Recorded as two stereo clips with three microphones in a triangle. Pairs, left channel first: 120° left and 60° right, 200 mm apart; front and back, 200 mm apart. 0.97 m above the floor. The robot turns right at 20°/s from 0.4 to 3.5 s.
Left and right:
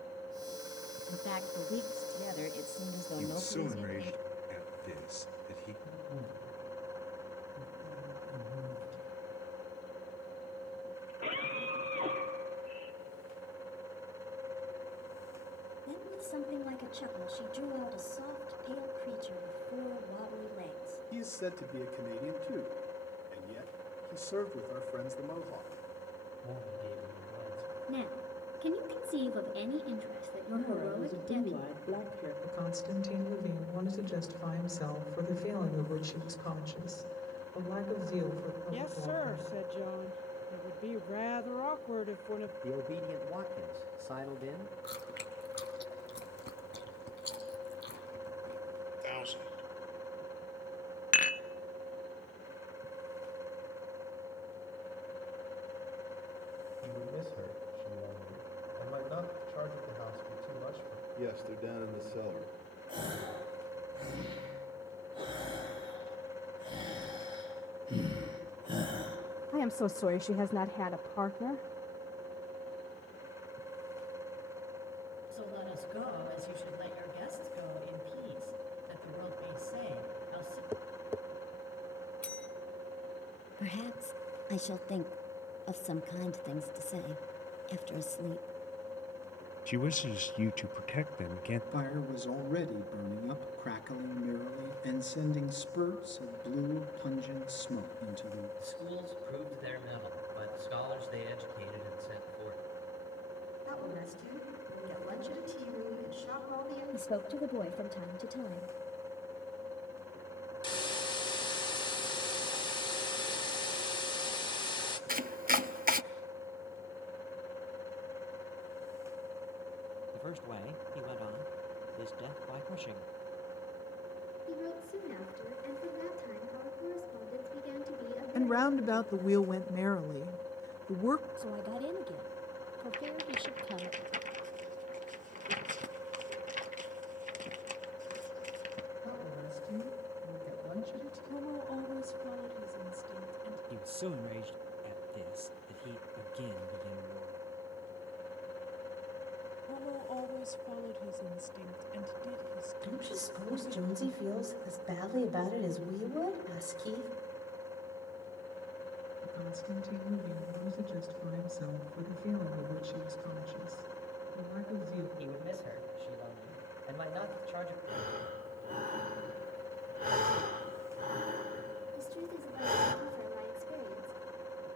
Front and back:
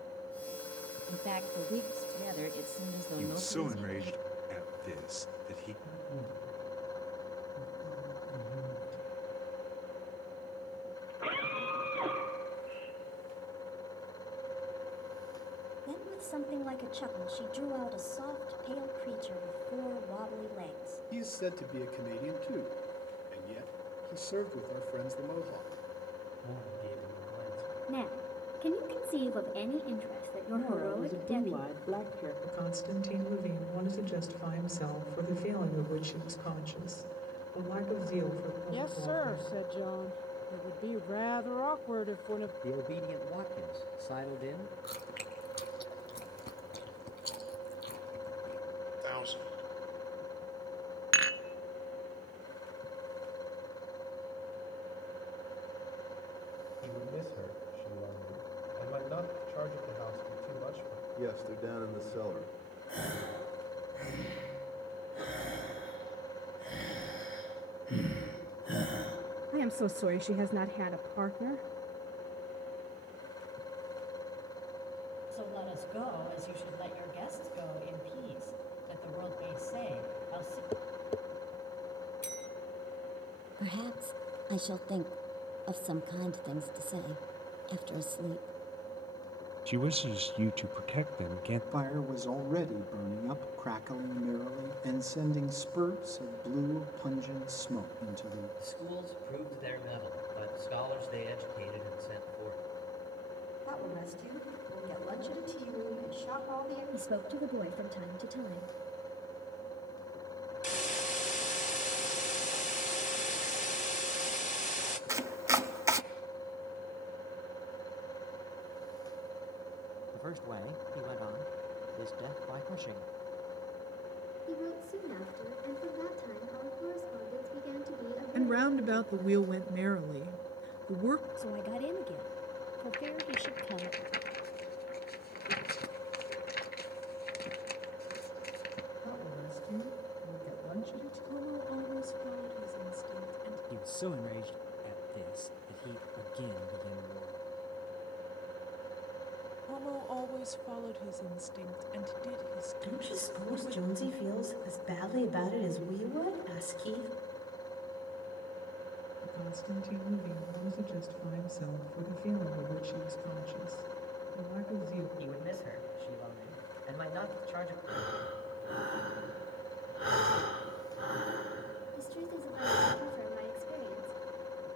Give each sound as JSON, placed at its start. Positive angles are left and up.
{"t": 1.1, "sound": "a woman speaking", "azimuth_deg": 125, "distance_m": 1.1}
{"t": 3.2, "sound": "a man speaking", "azimuth_deg": 85, "distance_m": 1.5}
{"t": 5.8, "sound": "a man speaking", "azimuth_deg": -5, "distance_m": 8.5}
{"t": 11.1, "sound": "a scream", "azimuth_deg": -105, "distance_m": 3.0}
{"t": 15.9, "sound": "a woman speaking", "azimuth_deg": 80, "distance_m": 2.0}
{"t": 21.1, "sound": "a man speaking", "azimuth_deg": 45, "distance_m": 2.0}
{"t": 26.4, "sound": "a man speaking", "azimuth_deg": 5, "distance_m": 5.5}
{"t": 27.9, "sound": "a woman speaking", "azimuth_deg": -80, "distance_m": 2.0}
{"t": 30.5, "sound": "a woman speaking", "azimuth_deg": 75, "distance_m": 2.0}
{"t": 32.4, "sound": "a woman speaking", "azimuth_deg": 45, "distance_m": 4.0}
{"t": 38.7, "sound": "a woman speaking", "azimuth_deg": 70, "distance_m": 0.5}
{"t": 42.6, "sound": "a man speaking", "azimuth_deg": 15, "distance_m": 1.4}
{"t": 44.8, "sound": "chewing", "azimuth_deg": -35, "distance_m": 1.9}
{"t": 49.0, "sound": "a man speaking", "azimuth_deg": -110, "distance_m": 3.0}
{"t": 51.1, "sound": "dishes clattering", "azimuth_deg": 175, "distance_m": 0.7}
{"t": 56.8, "sound": "a man speaking", "azimuth_deg": 55, "distance_m": 4.0}
{"t": 61.2, "sound": "a man speaking", "azimuth_deg": -105, "distance_m": 3.0}
{"t": 62.9, "sound": "a gasp", "azimuth_deg": 5, "distance_m": 6.0}
{"t": 69.5, "sound": "a woman speaking", "azimuth_deg": -165, "distance_m": 0.5}
{"t": 75.3, "sound": "a woman speaking", "azimuth_deg": -60, "distance_m": 6.0}
{"t": 80.7, "sound": "tapping", "azimuth_deg": 5, "distance_m": 0.6}
{"t": 82.2, "sound": "a bell", "azimuth_deg": 35, "distance_m": 4.5}
{"t": 83.6, "sound": "a woman speaking", "azimuth_deg": 135, "distance_m": 0.8}
{"t": 89.7, "sound": "a man speaking", "azimuth_deg": 135, "distance_m": 0.5}
{"t": 91.7, "sound": "a man speaking", "azimuth_deg": 105, "distance_m": 1.2}
{"t": 98.6, "sound": "a man speaking", "azimuth_deg": -45, "distance_m": 5.5}
{"t": 103.7, "sound": "a woman speaking", "azimuth_deg": -65, "distance_m": 9.0}
{"t": 106.9, "sound": "a woman speaking", "azimuth_deg": -170, "distance_m": 1.3}
{"t": 110.6, "sound": "a hiss", "azimuth_deg": 55, "distance_m": 2.5}
{"t": 115.1, "sound": "chopping", "azimuth_deg": -105, "distance_m": 0.7}
{"t": 120.1, "sound": "a man speaking", "azimuth_deg": 135, "distance_m": 0.9}
{"t": 124.5, "sound": "a woman speaking", "azimuth_deg": 70, "distance_m": 3.0}
{"t": 128.3, "sound": "a woman speaking", "azimuth_deg": -165, "distance_m": 0.5}
{"t": 131.4, "sound": "a woman speaking", "azimuth_deg": -10, "distance_m": 0.9}
{"t": 132.9, "sound": "a rattle", "azimuth_deg": -20, "distance_m": 0.8}
{"t": 139.0, "sound": "a woman speaking", "azimuth_deg": -30, "distance_m": 6.5}
{"t": 141.3, "sound": "a woman speaking", "azimuth_deg": 180, "distance_m": 2.0}
{"t": 143.7, "sound": "a man speaking", "azimuth_deg": -40, "distance_m": 0.8}
{"t": 149.7, "sound": "a woman speaking", "azimuth_deg": 90, "distance_m": 0.7}
{"t": 152.8, "sound": "a woman speaking", "azimuth_deg": 15, "distance_m": 4.0}
{"t": 159.2, "sound": "a woman speaking", "azimuth_deg": -50, "distance_m": 8.5}
{"t": 165.2, "sound": "a man speaking", "azimuth_deg": 0, "distance_m": 6.0}
{"t": 167.9, "sound": "breathing", "azimuth_deg": -10, "distance_m": 2.5}
{"t": 171.9, "sound": "a woman speaking", "azimuth_deg": 15, "distance_m": 3.0}